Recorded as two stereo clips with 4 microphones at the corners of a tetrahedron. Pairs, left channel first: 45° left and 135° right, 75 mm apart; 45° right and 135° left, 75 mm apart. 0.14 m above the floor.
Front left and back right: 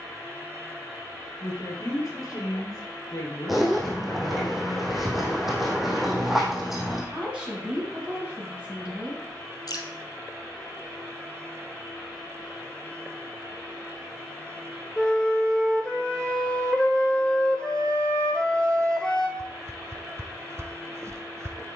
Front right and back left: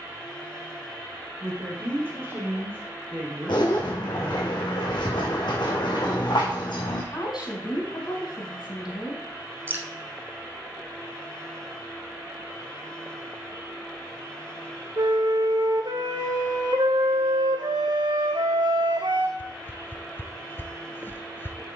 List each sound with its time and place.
1.4 s a woman speaking: 75° left, 3.5 m
3.5 s a zipper: 50° right, 3 m
7.1 s a woman speaking: 60° right, 4.5 m
9.7 s dripping: 75° left, 1.3 m
15.0 s a flute: 120° left, 2.0 m
19.4 s a whoosh: 100° right, 0.8 m